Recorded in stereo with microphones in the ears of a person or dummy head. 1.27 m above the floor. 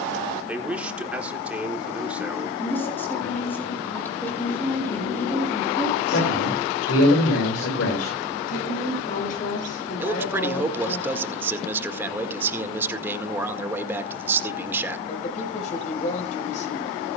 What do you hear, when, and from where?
0.5 s a man speaking: 10° right (ahead or behind), 1.3 m
2.6 s a woman speaking: 10° left (ahead or behind), 6.5 m
6.1 s a man speaking: 80° left, 5.5 m
8.5 s a woman speaking: 50° left (ahead or behind), 7.5 m
10.0 s a man speaking: 15° right (ahead or behind), 1.8 m
15.1 s a man speaking: 45° left (ahead or behind), 4.5 m